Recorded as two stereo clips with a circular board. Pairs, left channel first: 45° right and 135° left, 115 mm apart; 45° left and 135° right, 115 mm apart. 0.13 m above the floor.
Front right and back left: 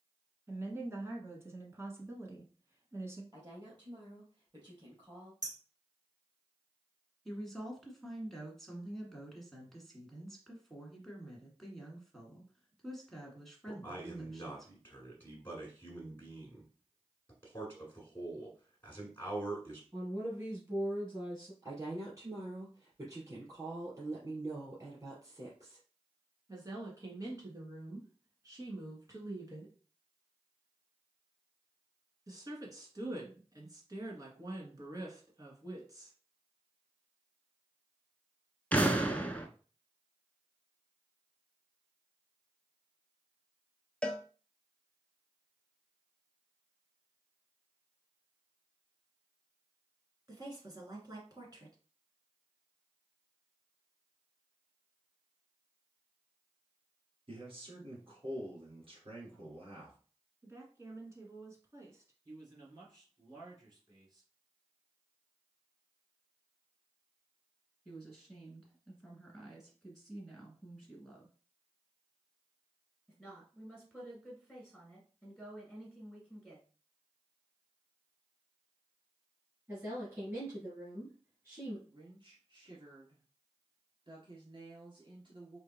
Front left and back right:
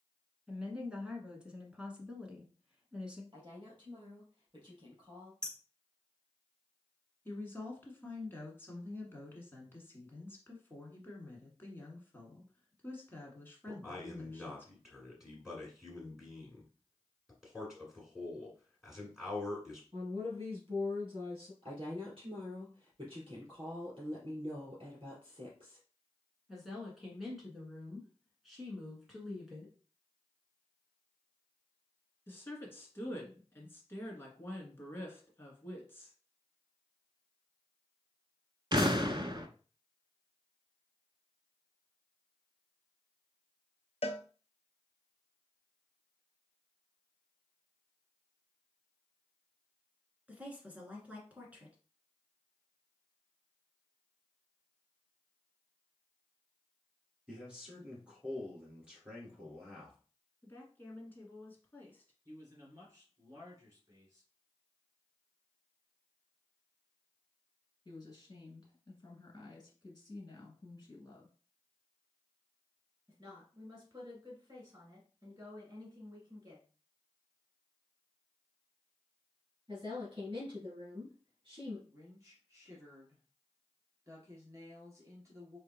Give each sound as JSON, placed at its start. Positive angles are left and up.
{"t": 0.5, "sound": "a woman speaking", "azimuth_deg": 155, "distance_m": 1.2}
{"t": 3.3, "sound": "a woman speaking", "azimuth_deg": 180, "distance_m": 3.0}
{"t": 5.4, "sound": "hammering", "azimuth_deg": 125, "distance_m": 0.9}
{"t": 7.2, "sound": "a woman speaking", "azimuth_deg": 35, "distance_m": 1.3}
{"t": 13.7, "sound": "a man speaking", "azimuth_deg": -60, "distance_m": 1.5}
{"t": 19.9, "sound": "a woman speaking", "azimuth_deg": -170, "distance_m": 3.0}
{"t": 21.6, "sound": "a woman speaking", "azimuth_deg": -170, "distance_m": 3.5}
{"t": 26.5, "sound": "a woman speaking", "azimuth_deg": 135, "distance_m": 1.5}
{"t": 32.3, "sound": "a woman speaking", "azimuth_deg": 100, "distance_m": 1.6}
{"t": 38.7, "sound": "an explosion", "azimuth_deg": -115, "distance_m": 0.6}
{"t": 44.0, "sound": "a cowbell", "azimuth_deg": 35, "distance_m": 0.6}
{"t": 50.3, "sound": "a woman speaking", "azimuth_deg": 155, "distance_m": 1.7}
{"t": 57.3, "sound": "a man speaking", "azimuth_deg": 145, "distance_m": 2.5}
{"t": 60.4, "sound": "a woman speaking", "azimuth_deg": 100, "distance_m": 1.5}
{"t": 62.2, "sound": "a man speaking", "azimuth_deg": 175, "distance_m": 2.0}
{"t": 67.8, "sound": "a woman speaking", "azimuth_deg": 45, "distance_m": 1.8}
{"t": 73.1, "sound": "a woman speaking", "azimuth_deg": -145, "distance_m": 1.7}
{"t": 79.7, "sound": "a woman speaking", "azimuth_deg": -165, "distance_m": 2.5}
{"t": 81.9, "sound": "a woman speaking", "azimuth_deg": 170, "distance_m": 1.8}